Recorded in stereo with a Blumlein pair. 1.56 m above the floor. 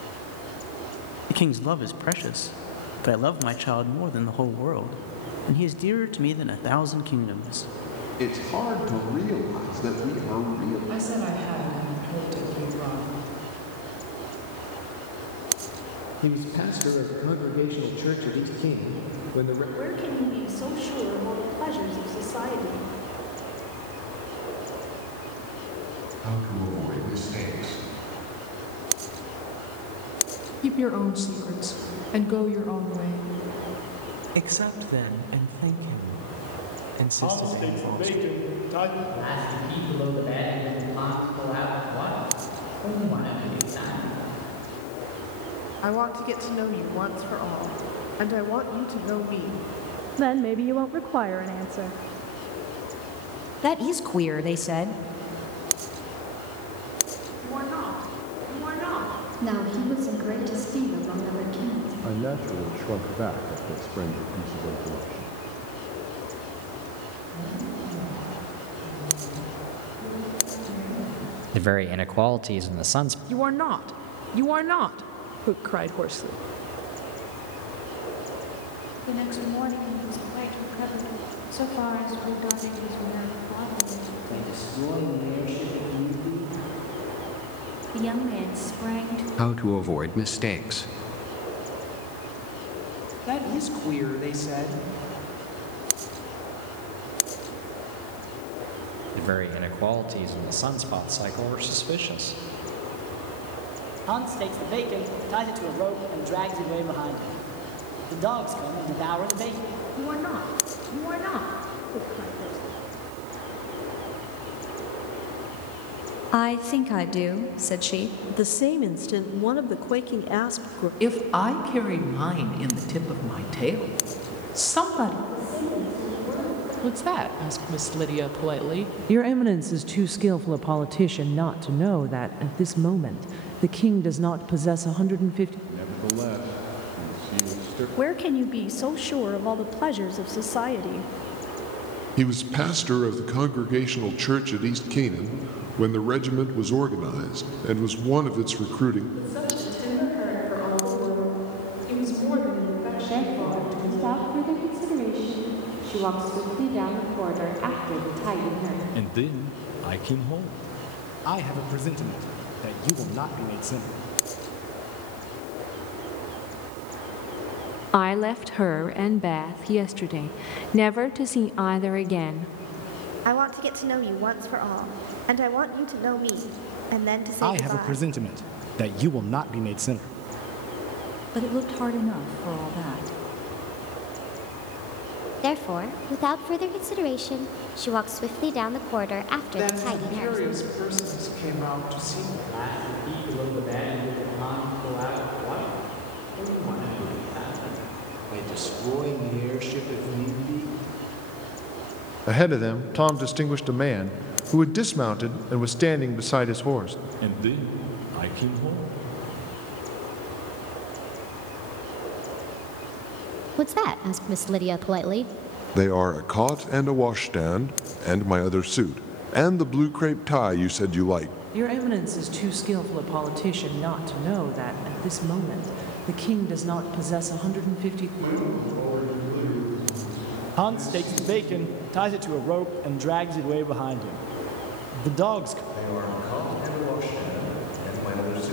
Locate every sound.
1.3 s a man speaking: 60° left, 0.7 m
8.2 s a man speaking: 30° left, 3 m
10.9 s a woman speaking: 35° right, 6.5 m
16.2 s a man speaking: 65° left, 1.6 m
19.8 s a woman speaking: 5° left, 6 m
26.2 s a man speaking: 30° right, 8 m
30.6 s a woman speaking: 25° left, 3 m
34.4 s a woman speaking: 70° right, 0.7 m
37.2 s a man speaking: 55° left, 3.5 m
39.0 s a man speaking: 40° left, 6.5 m
45.8 s a woman speaking: 55° left, 2 m
50.2 s a woman speaking: 35° right, 0.7 m
53.6 s a woman speaking: 20° left, 1.5 m
57.4 s a woman speaking: 15° right, 5.5 m
59.4 s a woman speaking: 15° right, 5 m
62.0 s a man speaking: 15° right, 1.9 m
67.3 s a woman speaking: straight ahead, 9.5 m
71.5 s a man speaking: 45° right, 0.6 m
73.3 s a woman speaking: 50° right, 0.6 m
79.1 s a woman speaking: 55° left, 3.5 m
84.3 s a man speaking: 50° left, 3 m
87.9 s a woman speaking: 10° right, 3.5 m
89.4 s a man speaking: 15° left, 1.1 m
93.3 s a woman speaking: 30° left, 3.5 m
99.2 s a man speaking: 60° right, 1.4 m
104.1 s a man speaking: 40° right, 3 m
110.0 s a woman speaking: 15° left, 2.5 m
116.3 s a woman speaking: 40° left, 1.4 m
118.3 s a woman speaking: 50° left, 1.0 m
121.0 s a woman speaking: 5° left, 3 m
125.2 s a woman speaking: 30° left, 6.5 m
126.8 s a woman speaking: 20° right, 1.5 m
129.1 s a woman speaking: 20° right, 0.6 m
135.7 s a man speaking: 50° right, 1.6 m
138.0 s a woman speaking: 30° left, 1.5 m
142.2 s a man speaking: 25° right, 1.3 m
149.2 s a woman speaking: 40° left, 7.5 m
153.1 s a woman speaking: 25° right, 3.5 m
158.9 s a man speaking: 50° left, 0.8 m
161.2 s a man speaking: 45° left, 1.8 m
167.9 s a woman speaking: 30° left, 0.7 m
173.2 s a woman speaking: 65° right, 0.9 m
177.4 s a man speaking: 30° right, 0.6 m
181.3 s a woman speaking: straight ahead, 1.9 m
185.4 s a woman speaking: 25° left, 1.0 m
189.6 s a woman speaking: 45° left, 4 m
192.3 s a man speaking: 5° left, 5.5 m
198.3 s a man speaking: 30° right, 4 m
202.3 s a man speaking: 5° left, 1.0 m
207.2 s a man speaking: 60° right, 1.5 m
213.6 s a woman speaking: 30° right, 0.6 m
215.8 s a man speaking: 5° left, 0.5 m
221.5 s a woman speaking: 30° right, 2 m
228.2 s a man speaking: 65° right, 6.5 m
230.6 s a man speaking: 35° right, 1.0 m
235.7 s a man speaking: 45° left, 7 m